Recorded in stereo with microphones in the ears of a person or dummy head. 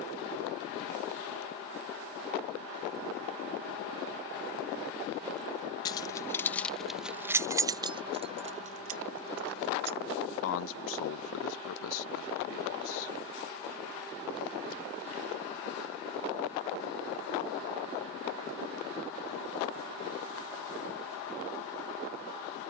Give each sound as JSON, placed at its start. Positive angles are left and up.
{"t": 5.8, "sound": "keys jangling", "side_deg": 20}
{"t": 10.4, "sound": "a man speaking", "side_deg": 70}